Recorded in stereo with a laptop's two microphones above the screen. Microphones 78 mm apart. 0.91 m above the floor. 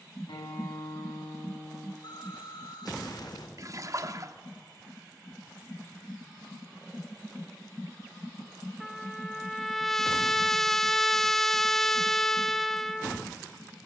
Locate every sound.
0.3 s a guitar: 80° left, 6 m
2.0 s an explosion: 60° left (ahead or behind), 2.5 m
3.6 s a splash: 45° right (ahead or behind), 1.2 m
8.8 s a trumpet: 5° left (ahead or behind), 0.5 m